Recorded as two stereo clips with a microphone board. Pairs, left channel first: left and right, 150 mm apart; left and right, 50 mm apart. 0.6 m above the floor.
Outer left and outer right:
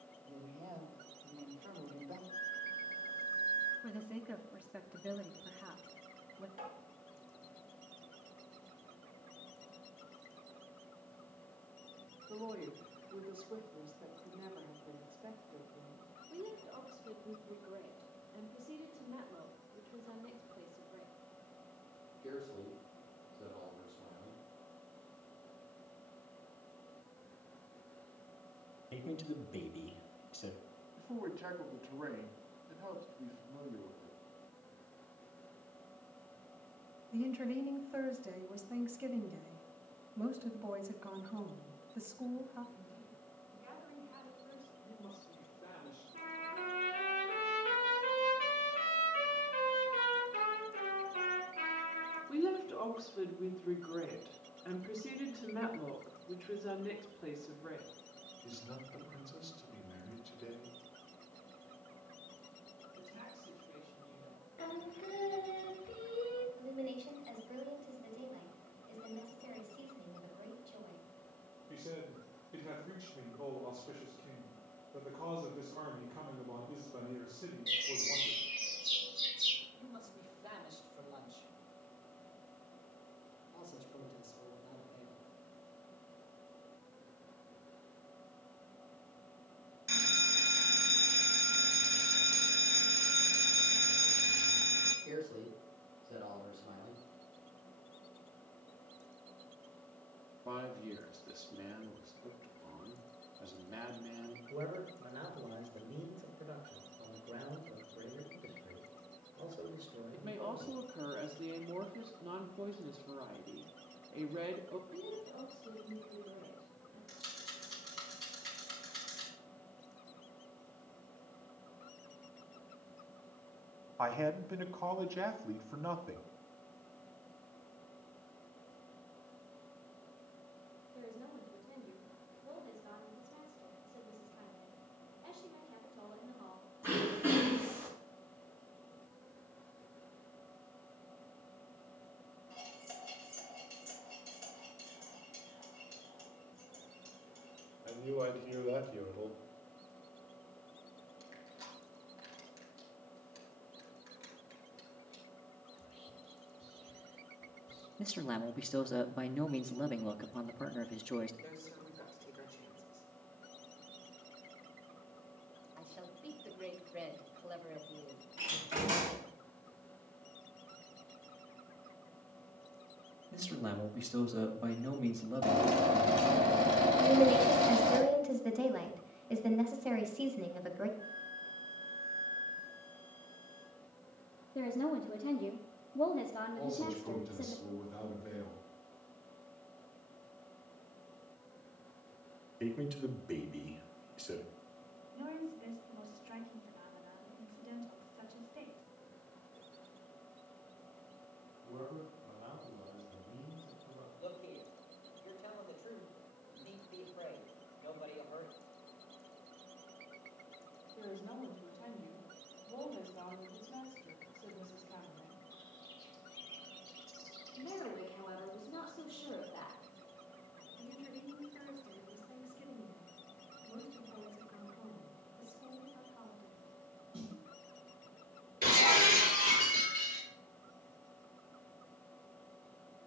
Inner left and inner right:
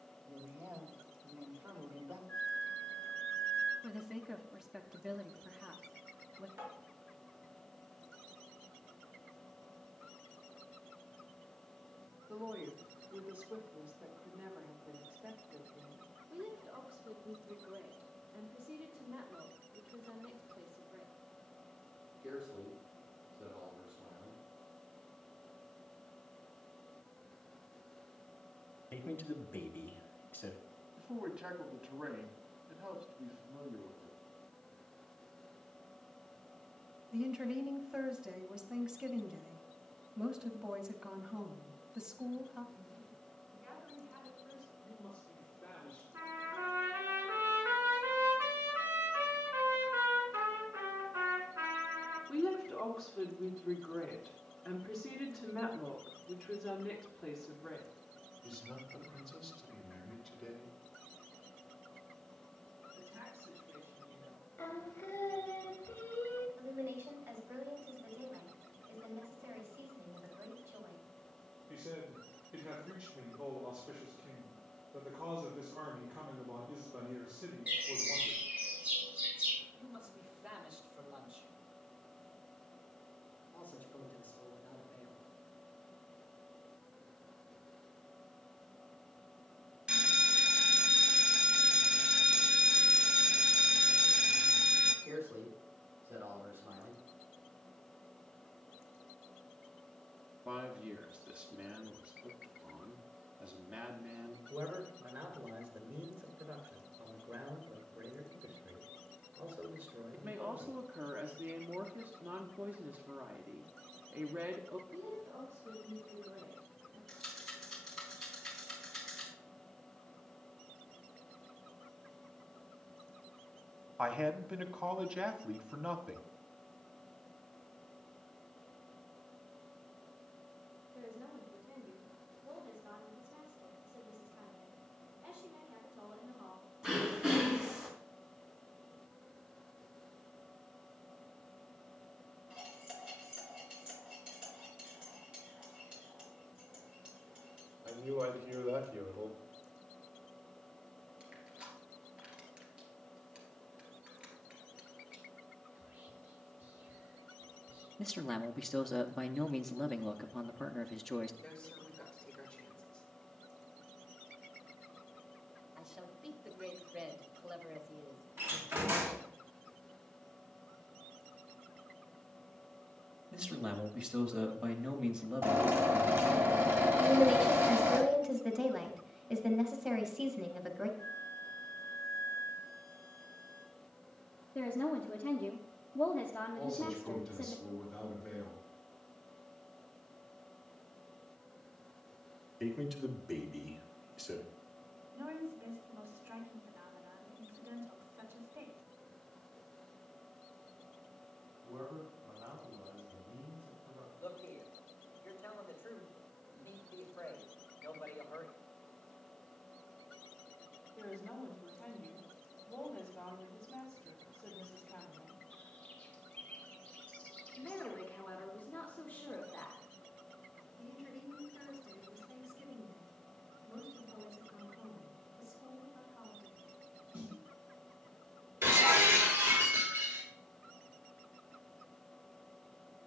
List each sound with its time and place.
0.3 s a woman speaking: 65° right (ahead or behind), 1.9 m
2.3 s a flute: 40° left (ahead or behind), 2 m
3.8 s a woman speaking: 10° right (ahead or behind), 0.6 m
6.6 s tapping: 70° right (ahead or behind), 4.5 m
12.3 s a woman speaking: 35° right (ahead or behind), 1.3 m
16.3 s a woman speaking: 40° right (ahead or behind), 1.1 m
22.2 s a man speaking: 25° right (ahead or behind), 4 m
28.9 s a man speaking: 45° left (ahead or behind), 0.9 m
31.0 s a man speaking: 25° right (ahead or behind), 1.1 m
37.1 s a woman speaking: 15° right (ahead or behind), 0.9 m
42.8 s a woman speaking: 15° right (ahead or behind), 5.5 m
44.8 s a man speaking: 25° left (ahead or behind), 2.0 m
46.1 s a trumpet: 80° right, 4.5 m
52.3 s a woman speaking: centre (ahead or behind), 1.6 m
58.4 s a man speaking: centre (ahead or behind), 2.5 m
62.9 s a woman speaking: 85° right, 5.5 m
64.6 s singing: 65° left (ahead or behind), 0.7 m
66.6 s a woman speaking: 75° right (ahead or behind), 3 m
71.7 s a man speaking: 30° right (ahead or behind), 2 m
77.7 s a bird: 35° right (ahead or behind), 4.5 m
79.8 s a man speaking: 30° right (ahead or behind), 2.5 m
83.5 s a man speaking: 40° left (ahead or behind), 1.8 m
89.9 s a bell: 20° right (ahead or behind), 0.8 m
95.0 s a man speaking: 70° right (ahead or behind), 6 m
100.5 s a man speaking: 25° right (ahead or behind), 0.8 m
104.5 s a man speaking: 60° right (ahead or behind), 1.5 m
110.1 s a woman speaking: 35° right (ahead or behind), 0.7 m
114.9 s a woman speaking: 70° right (ahead or behind), 3.5 m
117.1 s a rattle: centre (ahead or behind), 4 m
124.0 s a man speaking: 20° right (ahead or behind), 0.8 m
130.9 s a woman speaking: 35° right (ahead or behind), 5 m
136.8 s throat clearing: 15° right (ahead or behind), 3.5 m
142.5 s cutlery clinking: 20° right (ahead or behind), 5 m
147.8 s a man speaking: 70° right (ahead or behind), 1.7 m
151.2 s crushing: 25° right (ahead or behind), 2.5 m
155.8 s whispering: 40° right (ahead or behind), 1.1 m
158.0 s a man speaking: 5° left (ahead or behind), 0.6 m
161.4 s a woman speaking: 20° left (ahead or behind), 1.7 m
165.8 s a woman speaking: 10° right (ahead or behind), 0.9 m
168.4 s a door slam: 60° right (ahead or behind), 3.5 m
173.3 s a man speaking: 20° right (ahead or behind), 1.1 m
175.4 s a drill: 60° right (ahead or behind), 2 m
177.0 s a woman speaking: 15° right (ahead or behind), 0.9 m
181.0 s a flute: 80° left, 1.6 m
184.6 s a woman speaking: 35° left (ahead or behind), 0.8 m
186.6 s a man speaking: 5° left (ahead or behind), 4.5 m
192.6 s a man speaking: 5° right (ahead or behind), 1.2 m
195.1 s a woman speaking: 60° right (ahead or behind), 1.7 m
201.6 s a man speaking: 75° right (ahead or behind), 3 m
204.2 s a man speaking: 55° left (ahead or behind), 1.8 m
211.0 s a woman speaking: 15° left (ahead or behind), 2.5 m
215.5 s a bird: 20° left (ahead or behind), 2.5 m
217.6 s a woman speaking: 35° left (ahead or behind), 1.6 m
220.8 s a woman speaking: 10° right (ahead or behind), 3.5 m
227.1 s a snare drum: 40° right (ahead or behind), 3 m
228.6 s breaking glass: 75° right (ahead or behind), 5 m